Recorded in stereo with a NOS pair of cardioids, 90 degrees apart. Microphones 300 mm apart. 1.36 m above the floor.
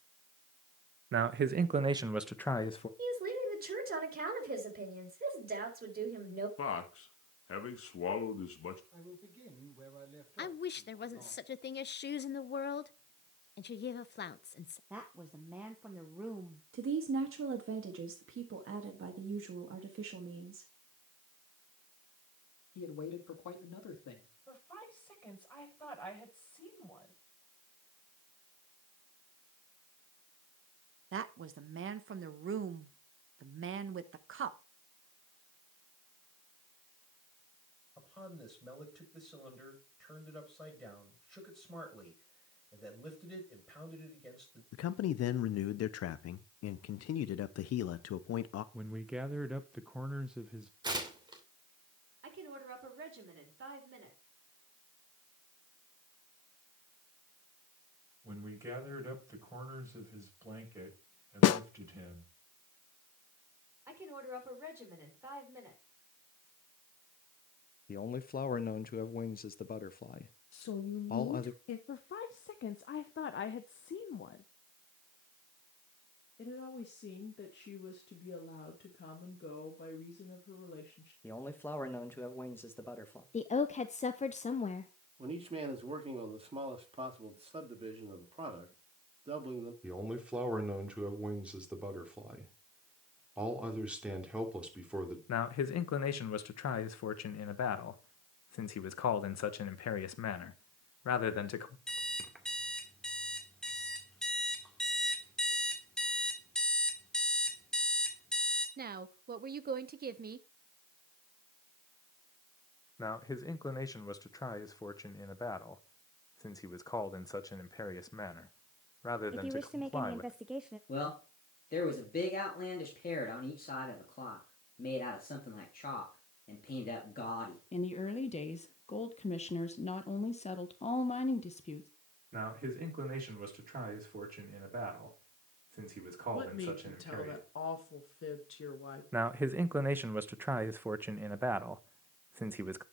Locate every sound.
1.1 s a man speaking: 50° right, 0.9 m; by 2.9 s 25° left, 0.9 m
3.0 s a woman speaking: 30° right, 4 m
6.6 s a man speaking: 45° left, 1.5 m
8.9 s a man speaking: 5° right, 6.5 m
10.4 s a woman speaking: 35° left, 0.7 m
14.9 s a woman speaking: 5° right, 1.3 m
16.7 s a woman speaking: 45° right, 1.8 m
22.8 s a man speaking: 70° left, 2.5 m
24.5 s a woman speaking: 5° left, 7.5 m
31.1 s a woman speaking: 45° right, 1.1 m
38.0 s a man speaking: straight ahead, 8 m
44.7 s a man speaking: 55° left, 0.6 m
48.7 s a man speaking: 5° right, 0.7 m
50.8 s tearing paper: 15° right, 2.5 m
52.2 s a woman speaking: 40° right, 3.5 m
58.2 s a man speaking: 10° right, 7 m
61.4 s a snare drum: 55° left, 0.6 m
63.9 s a woman speaking: 10° right, 5 m
67.9 s a man speaking: 30° left, 0.7 m
70.5 s a woman speaking: 65° left, 1.2 m
71.9 s a woman speaking: 40° left, 0.7 m
76.4 s a woman speaking: 35° left, 2.0 m
81.2 s a man speaking: 5° left, 1.9 m
83.3 s a woman speaking: 25° left, 0.7 m
85.2 s a man speaking: 20° right, 3 m
89.8 s a man speaking: 5° right, 3 m
95.3 s a man speaking: 60° left, 1.3 m
101.9 s an alarm clock: straight ahead, 2 m
108.8 s a woman speaking: 30° right, 1.0 m
113.0 s a man speaking: 10° left, 1.1 m
119.3 s a woman speaking: 5° right, 0.5 m
120.9 s a man speaking: 30° left, 2.5 m
127.7 s a woman speaking: 20° left, 1.4 m
132.3 s a man speaking: 30° right, 3.5 m
136.3 s a woman speaking: 45° left, 1.6 m
139.1 s a man speaking: 10° right, 0.8 m